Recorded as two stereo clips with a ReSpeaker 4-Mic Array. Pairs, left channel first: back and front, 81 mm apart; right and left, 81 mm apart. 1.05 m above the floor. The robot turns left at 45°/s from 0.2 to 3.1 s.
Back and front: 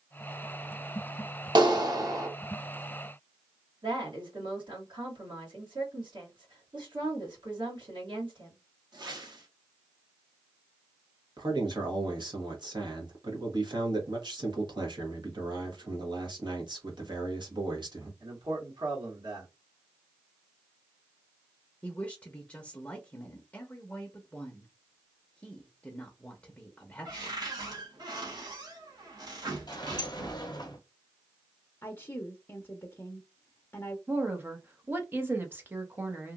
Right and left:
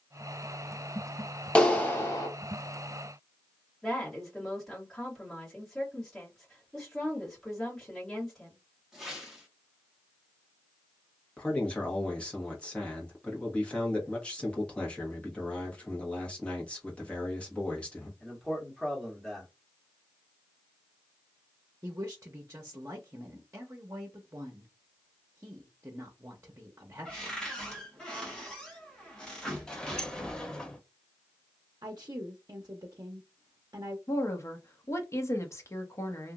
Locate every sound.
1.6 s a clap: 15° right, 0.9 m; by 2.3 s 50° right, 0.9 m
3.8 s a woman speaking: 5° right, 1.9 m
8.9 s a whoosh: 5° left, 1.2 m
11.4 s a man speaking: 15° right, 1.2 m
18.2 s a man speaking: 5° right, 1.7 m
21.8 s a woman speaking: 115° left, 0.7 m
27.1 s a cupboard door: 10° right, 1.1 m
29.7 s a sliding door: 170° right, 0.7 m
31.8 s a woman speaking: 125° left, 0.5 m
34.1 s a woman speaking: 55° right, 0.8 m